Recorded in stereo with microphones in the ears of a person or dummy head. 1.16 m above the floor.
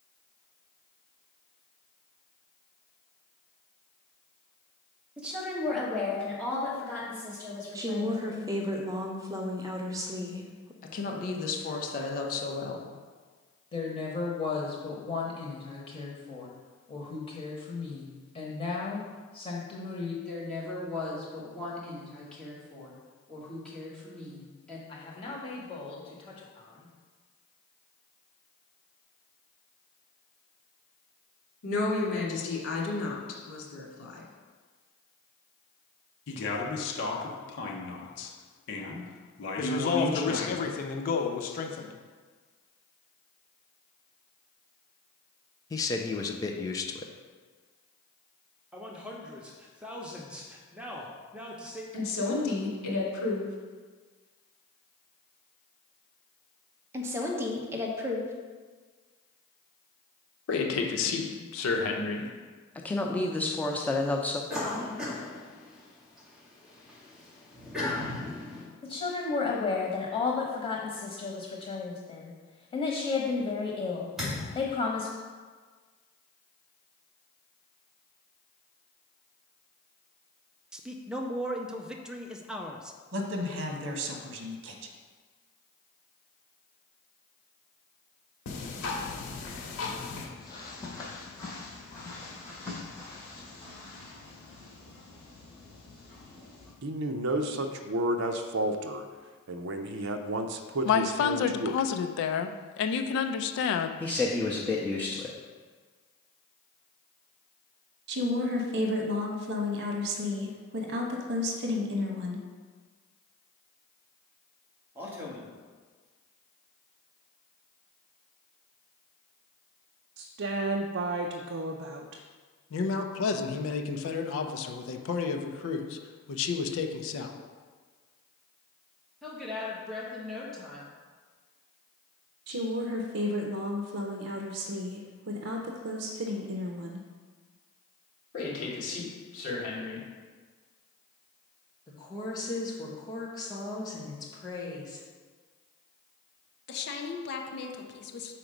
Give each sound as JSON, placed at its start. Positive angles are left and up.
{"t": 5.2, "sound": "a woman speaking", "side_deg": -10, "distance_m": 1.2}
{"t": 7.8, "sound": "a woman speaking", "side_deg": -20, "distance_m": 0.8}
{"t": 10.8, "sound": "a woman speaking", "side_deg": 50, "distance_m": 1.2}
{"t": 13.7, "sound": "a woman speaking", "side_deg": 25, "distance_m": 1.0}
{"t": 20.2, "sound": "a woman speaking", "side_deg": 5, "distance_m": 2.5}
{"t": 24.9, "sound": "a man speaking", "side_deg": 25, "distance_m": 1.9}
{"t": 31.6, "sound": "a woman speaking", "side_deg": 85, "distance_m": 2.0}
{"t": 36.3, "sound": "a man speaking", "side_deg": 60, "distance_m": 1.3}
{"t": 39.6, "sound": "a man speaking", "side_deg": 45, "distance_m": 0.8}
{"t": 45.7, "sound": "a man speaking", "side_deg": 15, "distance_m": 0.5}
{"t": 48.7, "sound": "a man speaking", "side_deg": -10, "distance_m": 0.8}
{"t": 51.9, "sound": "a woman speaking", "side_deg": 85, "distance_m": 2.5}
{"t": 56.9, "sound": "a woman speaking", "side_deg": -15, "distance_m": 1.0}
{"t": 60.5, "sound": "a man speaking", "side_deg": 70, "distance_m": 1.0}
{"t": 62.8, "sound": "a woman speaking", "side_deg": 10, "distance_m": 0.7}
{"t": 64.5, "sound": "a cough", "side_deg": -5, "distance_m": 2.0}
{"t": 68.8, "sound": "a woman speaking", "side_deg": 25, "distance_m": 1.0}
{"t": 74.2, "sound": "a thud", "side_deg": -5, "distance_m": 3.0}
{"t": 80.7, "sound": "a man speaking", "side_deg": -5, "distance_m": 0.5}
{"t": 83.1, "sound": "a man speaking", "side_deg": -70, "distance_m": 1.0}
{"t": 88.5, "sound": "ticking", "side_deg": 80, "distance_m": 1.7}
{"t": 90.4, "sound": "footsteps", "side_deg": 30, "distance_m": 1.6}
{"t": 96.8, "sound": "a man speaking", "side_deg": -75, "distance_m": 0.5}
{"t": 100.8, "sound": "a woman speaking", "side_deg": 75, "distance_m": 0.6}
{"t": 104.0, "sound": "a man speaking", "side_deg": 5, "distance_m": 0.6}
{"t": 108.1, "sound": "a woman speaking", "side_deg": -65, "distance_m": 1.1}
{"t": 115.0, "sound": "a man speaking", "side_deg": -15, "distance_m": 1.7}
{"t": 120.2, "sound": "a woman speaking", "side_deg": -65, "distance_m": 0.5}
{"t": 122.7, "sound": "a man speaking", "side_deg": 75, "distance_m": 0.8}
{"t": 129.2, "sound": "a woman speaking", "side_deg": 0, "distance_m": 1.1}
{"t": 132.5, "sound": "a woman speaking", "side_deg": -70, "distance_m": 0.6}
{"t": 138.3, "sound": "a man speaking", "side_deg": 50, "distance_m": 2.5}
{"t": 141.9, "sound": "a woman speaking", "side_deg": 20, "distance_m": 1.3}
{"t": 146.7, "sound": "a woman speaking", "side_deg": 55, "distance_m": 0.8}